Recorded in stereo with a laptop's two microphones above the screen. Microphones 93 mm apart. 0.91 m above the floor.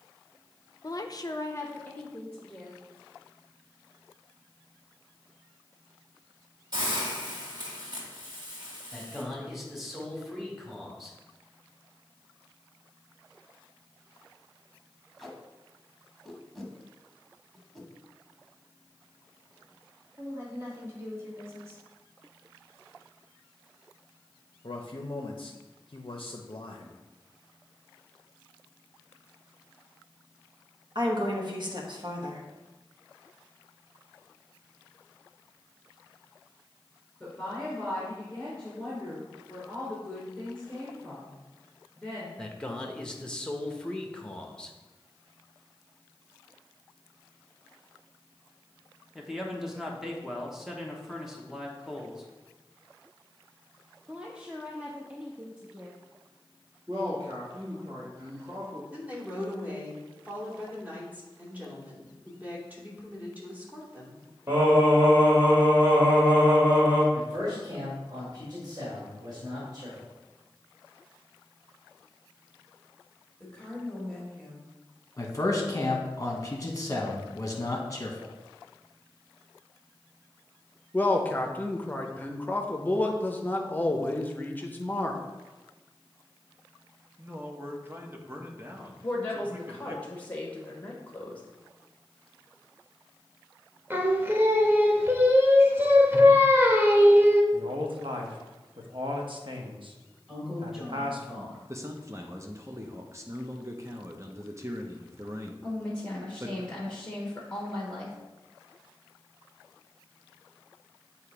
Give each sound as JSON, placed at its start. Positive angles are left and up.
{"t": 0.8, "sound": "a woman speaking", "side_deg": 35, "distance_m": 0.6}
{"t": 6.7, "sound": "a hiss", "side_deg": -50, "distance_m": 1.9}
{"t": 8.9, "sound": "a man speaking", "side_deg": 0, "distance_m": 2.5}
{"t": 15.2, "sound": "tape being pulled", "side_deg": 0, "distance_m": 1.0}
{"t": 20.2, "sound": "a woman speaking", "side_deg": -30, "distance_m": 2.5}
{"t": 24.6, "sound": "a man speaking", "side_deg": 50, "distance_m": 0.6}
{"t": 30.9, "sound": "a woman speaking", "side_deg": -50, "distance_m": 1.0}
{"t": 37.2, "sound": "a woman speaking", "side_deg": 5, "distance_m": 3.0}
{"t": 42.4, "sound": "a man speaking", "side_deg": 10, "distance_m": 1.0}
{"t": 49.1, "sound": "a man speaking", "side_deg": -5, "distance_m": 0.8}
{"t": 54.1, "sound": "a woman speaking", "side_deg": -15, "distance_m": 0.8}
{"t": 56.9, "sound": "a man speaking", "side_deg": -30, "distance_m": 2.5}
{"t": 58.9, "sound": "a woman speaking", "side_deg": -20, "distance_m": 2.5}
{"t": 64.5, "sound": "singing", "side_deg": -25, "distance_m": 2.5}
{"t": 67.1, "sound": "a man speaking", "side_deg": -35, "distance_m": 2.5}
{"t": 73.4, "sound": "a woman speaking", "side_deg": 10, "distance_m": 1.3}
{"t": 75.2, "sound": "a man speaking", "side_deg": 35, "distance_m": 1.0}
{"t": 80.9, "sound": "a man speaking", "side_deg": 20, "distance_m": 0.8}
{"t": 87.2, "sound": "a man speaking", "side_deg": -25, "distance_m": 1.0}
{"t": 89.0, "sound": "a woman speaking", "side_deg": 15, "distance_m": 1.0}
{"t": 93.9, "sound": "singing", "side_deg": -25, "distance_m": 0.6}
{"t": 97.5, "sound": "a man speaking", "side_deg": -60, "distance_m": 1.1}
{"t": 100.3, "sound": "a man speaking", "side_deg": -5, "distance_m": 1.5}
{"t": 101.7, "sound": "a man speaking", "side_deg": -30, "distance_m": 0.6}
{"t": 105.6, "sound": "a woman speaking", "side_deg": 10, "distance_m": 1.0}